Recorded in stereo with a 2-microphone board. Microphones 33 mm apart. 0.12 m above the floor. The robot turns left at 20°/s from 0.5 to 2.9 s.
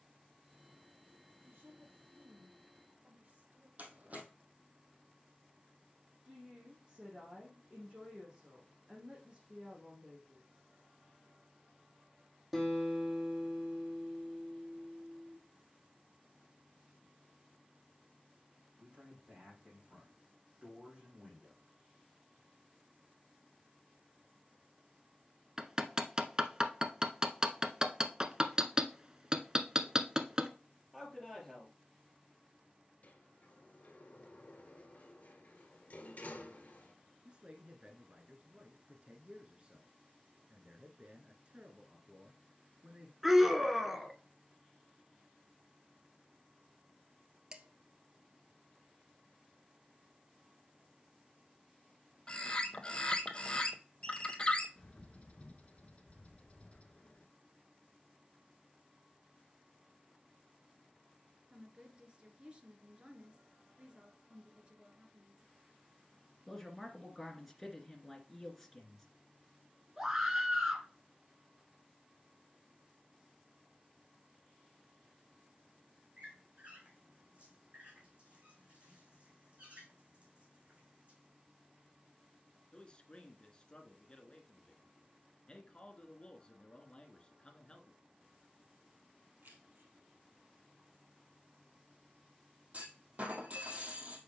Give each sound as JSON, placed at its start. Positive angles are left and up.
{"t": 1.4, "sound": "a woman speaking", "side_deg": -65, "distance_m": 4.0}
{"t": 3.8, "sound": "a door slam", "side_deg": -50, "distance_m": 2.5}
{"t": 6.2, "sound": "a woman speaking", "side_deg": -30, "distance_m": 4.5}
{"t": 12.5, "sound": "a guitar", "side_deg": 0, "distance_m": 3.0}
{"t": 18.8, "sound": "a man speaking", "side_deg": -35, "distance_m": 5.0}
{"t": 25.6, "sound": "hammering", "side_deg": -20, "distance_m": 0.9}
{"t": 30.9, "sound": "a man speaking", "side_deg": -5, "distance_m": 3.0}
{"t": 33.0, "sound": "a sliding door", "side_deg": 50, "distance_m": 1.4}
{"t": 37.2, "sound": "a man speaking", "side_deg": -30, "distance_m": 1.2}
{"t": 43.2, "sound": "a scream", "side_deg": -5, "distance_m": 1.1}
{"t": 47.5, "sound": "dishes clattering", "side_deg": -25, "distance_m": 1.2}
{"t": 52.3, "sound": "a bird", "side_deg": 25, "distance_m": 1.0}
{"t": 54.8, "sound": "a bird", "side_deg": 40, "distance_m": 0.7}
{"t": 61.5, "sound": "a woman speaking", "side_deg": -30, "distance_m": 1.8}
{"t": 66.5, "sound": "a man speaking", "side_deg": 5, "distance_m": 2.0}
{"t": 70.0, "sound": "a scream", "side_deg": -20, "distance_m": 1.3}
{"t": 76.2, "sound": "a squeak", "side_deg": -35, "distance_m": 2.5}
{"t": 82.7, "sound": "a man speaking", "side_deg": 30, "distance_m": 1.3}
{"t": 89.4, "sound": "keys jangling", "side_deg": -70, "distance_m": 2.5}
{"t": 92.7, "sound": "a clunk", "side_deg": -50, "distance_m": 2.5}